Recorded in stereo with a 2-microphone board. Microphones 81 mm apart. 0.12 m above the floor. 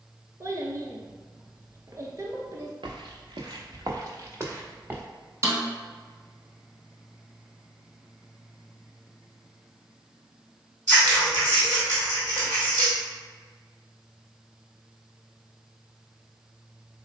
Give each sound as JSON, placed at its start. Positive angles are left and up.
{"t": 0.4, "sound": "a child speaking", "side_deg": -40, "distance_m": 0.8}
{"t": 2.8, "sound": "footsteps", "side_deg": -90, "distance_m": 1.0}
{"t": 5.4, "sound": "a snare drum", "side_deg": -35, "distance_m": 1.3}
{"t": 10.9, "sound": "scissors", "side_deg": 15, "distance_m": 2.0}